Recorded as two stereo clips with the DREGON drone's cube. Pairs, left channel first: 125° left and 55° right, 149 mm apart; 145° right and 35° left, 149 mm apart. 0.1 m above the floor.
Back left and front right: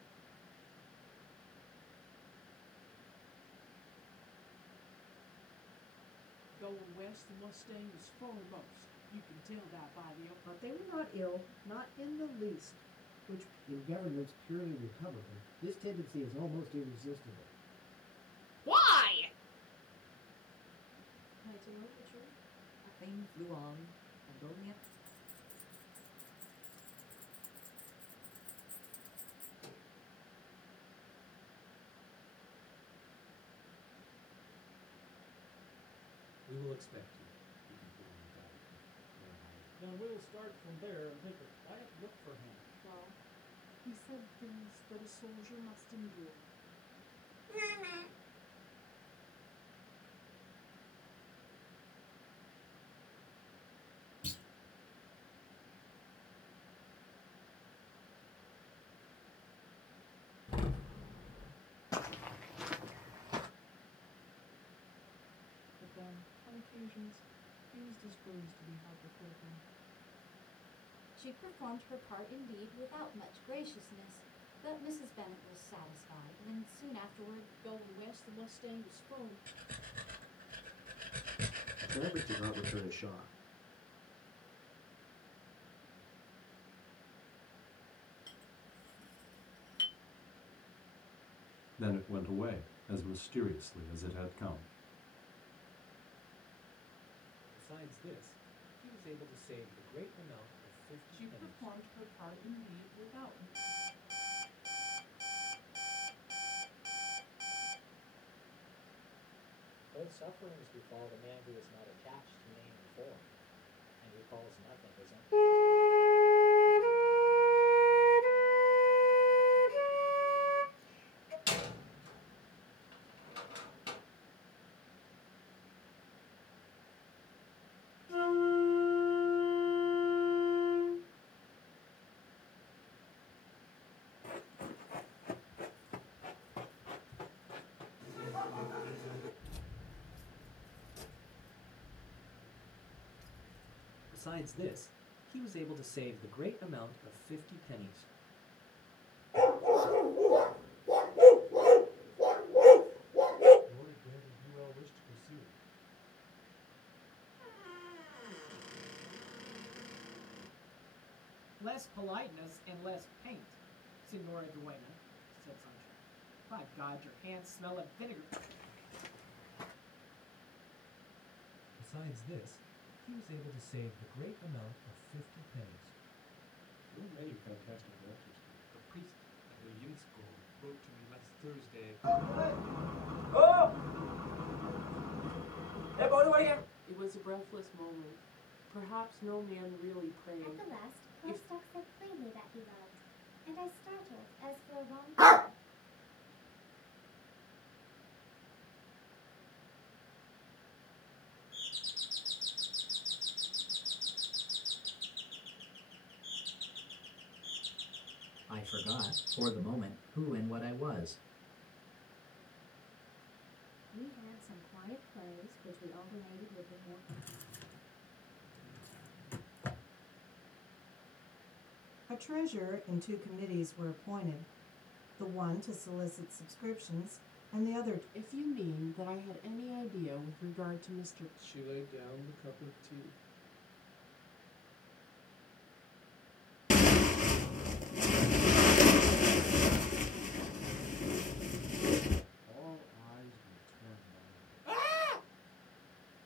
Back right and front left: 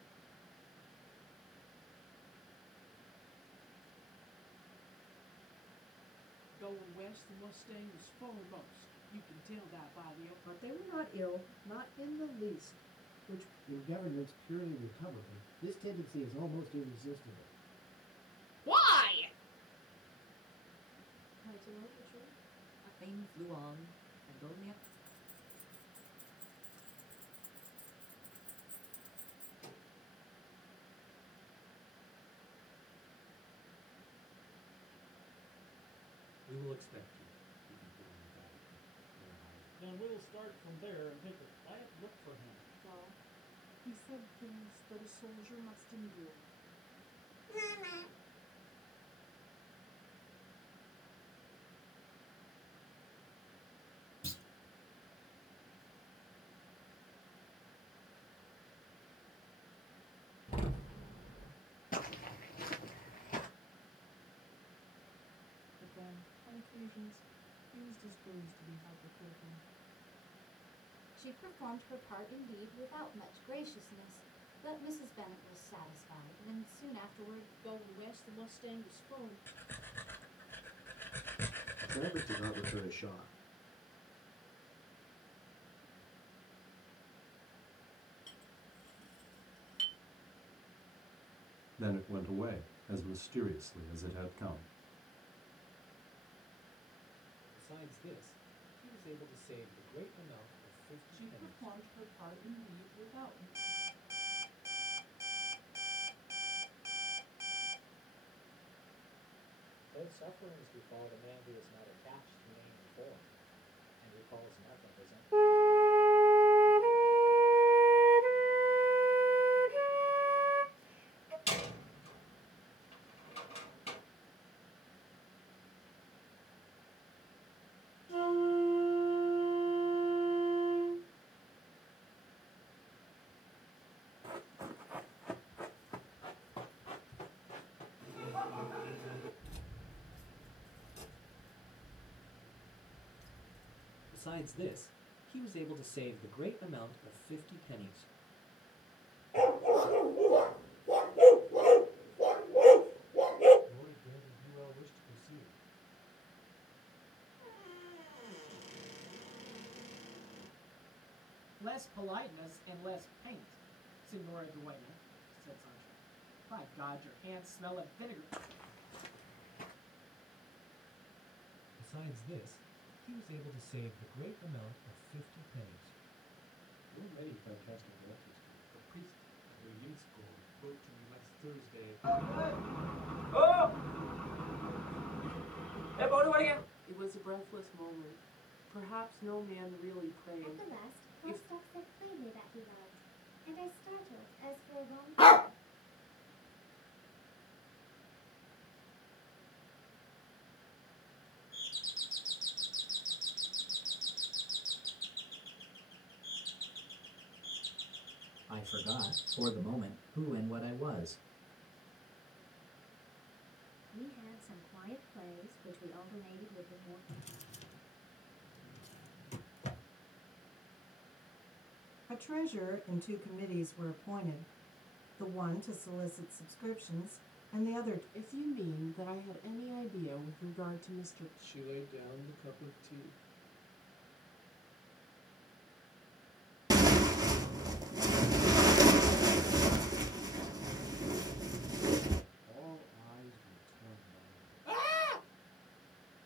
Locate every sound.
6.5 s a woman speaking: 155° left, 1.3 m
10.4 s a woman speaking: 170° left, 1.5 m
13.7 s a man speaking: 105° right, 2.5 m
18.7 s a shout: 170° left, 1.6 m
21.4 s a woman speaking: 155° left, 1.7 m
23.0 s a man speaking: 130° left, 1.1 m
24.8 s keys jangling: 110° left, 1.1 m
29.6 s a microwave: 130° right, 2.5 m
36.5 s a man speaking: 35° right, 1.2 m
39.8 s a man speaking: 130° right, 3 m
42.8 s a woman speaking: 110° left, 1.4 m
47.5 s a child speaking: 115° right, 0.7 m
54.2 s a clunk: 40° right, 1.6 m
60.5 s a door slam: 175° left, 2.5 m
61.9 s footsteps: 170° right, 1.0 m; by 63.5 s 115° right, 1.2 m
65.8 s a woman speaking: 10° left, 1.1 m
71.2 s a woman speaking: 165° left, 1.8 m
77.6 s a woman speaking: 105° right, 2 m
79.5 s breathing: 70° right, 0.5 m
81.8 s a man speaking: 105° right, 1.7 m
88.3 s a clink: 175° right, 2 m
91.8 s a man speaking: 70° left, 1.1 m
97.5 s a man speaking: 135° right, 2.5 m
101.1 s a woman speaking: 55° left, 1.6 m
103.5 s an alarm clock: 20° right, 0.7 m
109.9 s a man speaking: 150° right, 2.5 m
115.3 s a flute: 115° left, 0.5 m
121.5 s a door slam: 115° right, 2 m
128.1 s a flute: 165° right, 2.0 m
134.2 s running footsteps: 90° left, 0.8 m; by 137.9 s straight behind, 1.7 m
138.0 s laughter: 105° left, 1.6 m
139.4 s keys jangling: 175° right, 1.9 m
144.1 s a man speaking: straight behind, 1.5 m
149.3 s a dog barking: 175° right, 1.3 m
153.7 s a man speaking: straight behind, 3 m
157.4 s a squeak: 155° right, 1.3 m
161.6 s a man speaking: 15° right, 1.9 m
168.3 s footsteps: 120° left, 0.8 m; by 169.7 s 165° right, 1.0 m
171.8 s a man speaking: 75° left, 1.7 m
176.9 s a man speaking: 175° left, 2.5 m
178.7 s a man speaking: 35° left, 1.6 m
182.0 s a shout: 75° right, 1.2 m
186.9 s a woman speaking: 155° left, 1.6 m
190.4 s a woman speaking: 145° right, 3 m
195.2 s a dog barking: 115° right, 0.5 m
201.5 s a doorbell: 100° right, 2.5 m
208.5 s a man speaking: 15° left, 1.4 m
213.9 s a woman speaking: 120° left, 1.2 m
217.1 s a drawer: 165° right, 0.6 m
222.1 s a woman speaking: 90° right, 1.2 m
228.1 s a woman speaking: 115° right, 1.5 m
231.4 s a woman speaking: 170° right, 2 m
236.7 s tearing paper: 95° left, 0.8 m
242.4 s a man speaking: 50° left, 1.5 m
244.7 s a scream: 175° left, 2.0 m